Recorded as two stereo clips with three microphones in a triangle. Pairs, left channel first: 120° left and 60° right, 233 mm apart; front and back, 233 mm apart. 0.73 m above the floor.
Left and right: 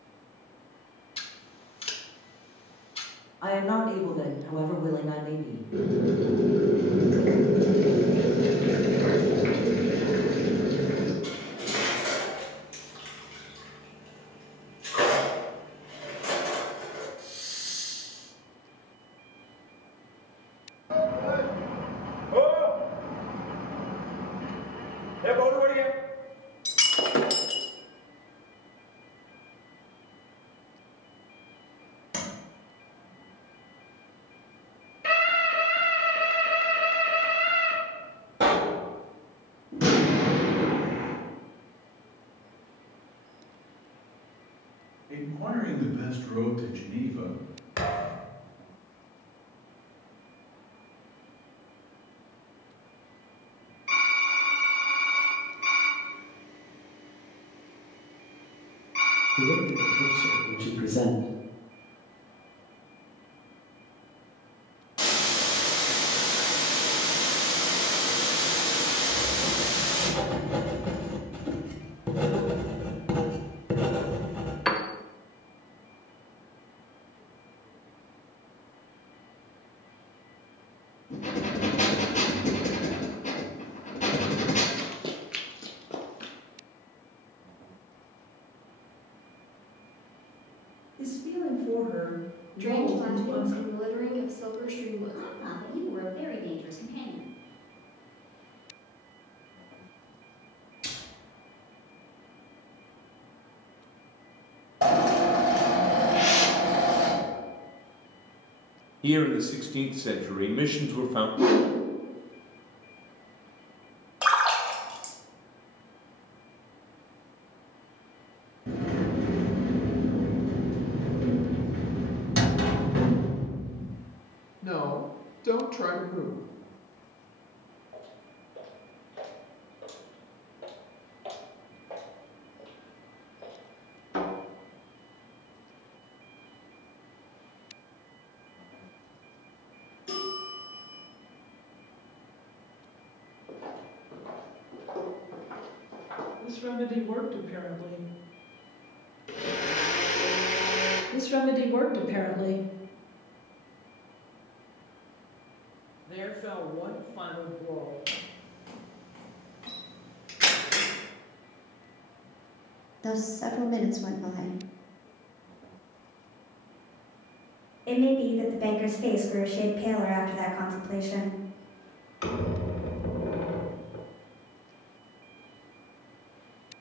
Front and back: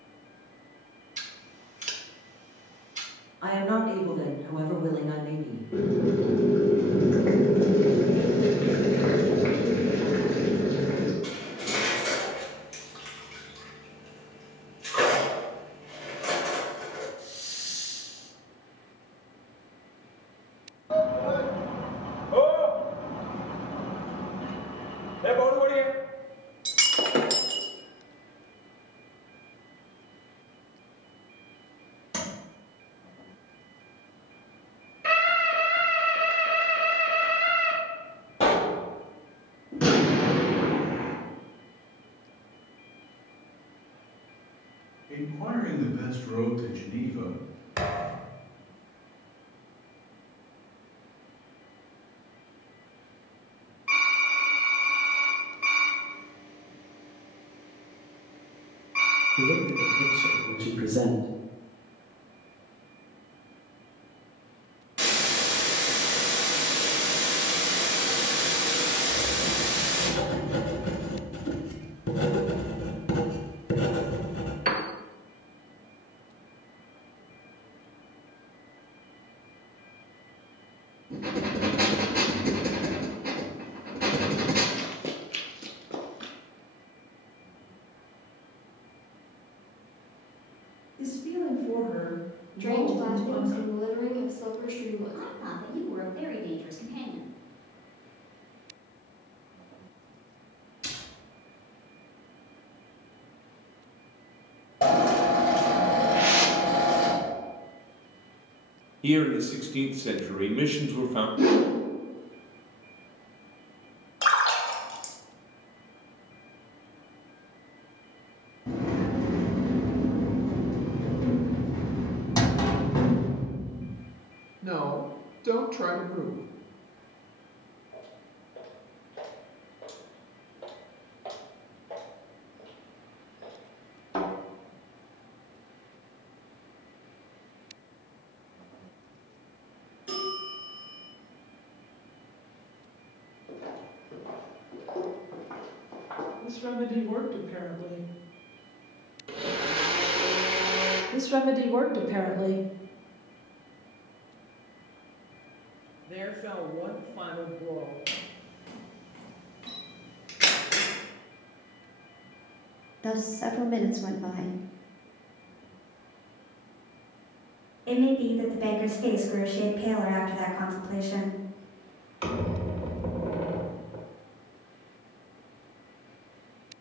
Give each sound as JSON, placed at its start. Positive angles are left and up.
{"t": 1.2, "sound": "scissors", "azimuth_deg": 160, "distance_m": 0.8}
{"t": 3.4, "sound": "a woman speaking", "azimuth_deg": -170, "distance_m": 1.2}
{"t": 5.7, "sound": "boiling", "azimuth_deg": -75, "distance_m": 1.1}
{"t": 11.2, "sound": "cutlery clinking", "azimuth_deg": -90, "distance_m": 1.6}
{"t": 17.2, "sound": "a hiss", "azimuth_deg": -55, "distance_m": 0.7}
{"t": 20.9, "sound": "a shout", "azimuth_deg": -45, "distance_m": 0.7}
{"t": 26.6, "sound": "breaking glass", "azimuth_deg": 145, "distance_m": 0.5}
{"t": 32.1, "sound": "tapping", "azimuth_deg": -115, "distance_m": 1.4}
{"t": 35.0, "sound": "a scream", "azimuth_deg": 150, "distance_m": 1.5}
{"t": 38.4, "sound": "knocking", "azimuth_deg": -50, "distance_m": 1.2}
{"t": 39.7, "sound": "an explosion", "azimuth_deg": -85, "distance_m": 1.7}
{"t": 45.1, "sound": "a man speaking", "azimuth_deg": -70, "distance_m": 2.0}
{"t": 47.8, "sound": "a thud", "azimuth_deg": 145, "distance_m": 0.9}
{"t": 53.9, "sound": "typing on a keyboard", "azimuth_deg": -100, "distance_m": 2.0}
{"t": 59.4, "sound": "a man speaking", "azimuth_deg": 170, "distance_m": 0.8}
{"t": 65.0, "sound": "a hiss", "azimuth_deg": -170, "distance_m": 1.0}
{"t": 69.1, "sound": "writing", "azimuth_deg": 20, "distance_m": 0.7}
{"t": 74.7, "sound": "a piano", "azimuth_deg": -150, "distance_m": 0.5}
{"t": 81.1, "sound": "breathing", "azimuth_deg": 160, "distance_m": 0.8}
{"t": 84.8, "sound": "running footsteps", "azimuth_deg": -85, "distance_m": 0.9}
{"t": 91.0, "sound": "a woman speaking", "azimuth_deg": -30, "distance_m": 1.5}
{"t": 92.6, "sound": "a woman speaking", "azimuth_deg": -65, "distance_m": 1.1}
{"t": 95.1, "sound": "a woman speaking", "azimuth_deg": 140, "distance_m": 1.4}
{"t": 100.8, "sound": "a splash", "azimuth_deg": -20, "distance_m": 1.8}
{"t": 104.8, "sound": "a drill", "azimuth_deg": -50, "distance_m": 1.5}
{"t": 106.1, "sound": "a whoosh", "azimuth_deg": 105, "distance_m": 0.9}
{"t": 109.0, "sound": "a man speaking", "azimuth_deg": -125, "distance_m": 0.7}
{"t": 111.4, "sound": "a whoosh", "azimuth_deg": -140, "distance_m": 1.4}
{"t": 114.2, "sound": "a splash", "azimuth_deg": 25, "distance_m": 0.7}
{"t": 118.7, "sound": "a sliding door", "azimuth_deg": -70, "distance_m": 1.1}
{"t": 124.6, "sound": "a woman speaking", "azimuth_deg": 150, "distance_m": 0.7}
{"t": 127.9, "sound": "footsteps", "azimuth_deg": -30, "distance_m": 2.0}
{"t": 134.1, "sound": "a thud", "azimuth_deg": -65, "distance_m": 1.9}
{"t": 140.1, "sound": "a bell", "azimuth_deg": -95, "distance_m": 2.5}
{"t": 143.5, "sound": "footsteps", "azimuth_deg": -15, "distance_m": 1.1}
{"t": 146.4, "sound": "a woman speaking", "azimuth_deg": -75, "distance_m": 1.6}
{"t": 149.3, "sound": "a blender", "azimuth_deg": 130, "distance_m": 0.5}
{"t": 151.1, "sound": "a woman speaking", "azimuth_deg": 110, "distance_m": 0.8}
{"t": 156.1, "sound": "a woman speaking", "azimuth_deg": 170, "distance_m": 0.8}
{"t": 158.1, "sound": "a camera shutter", "azimuth_deg": -40, "distance_m": 1.4}
{"t": 163.0, "sound": "a woman speaking", "azimuth_deg": 70, "distance_m": 0.6}
{"t": 167.9, "sound": "a woman speaking", "azimuth_deg": -165, "distance_m": 1.5}
{"t": 172.2, "sound": "a squeak", "azimuth_deg": 115, "distance_m": 0.9}